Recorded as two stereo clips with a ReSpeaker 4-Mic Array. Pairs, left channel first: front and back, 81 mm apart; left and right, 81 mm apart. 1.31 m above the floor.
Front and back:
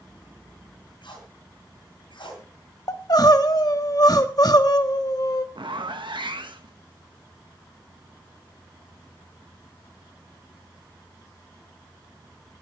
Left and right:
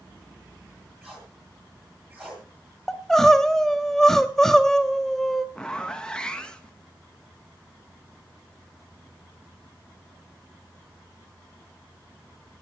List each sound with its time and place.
1.0 s tape being pulled: 20° right, 10 m
2.9 s crying: 5° left, 1.0 m
5.5 s a zipper: 170° left, 1.4 m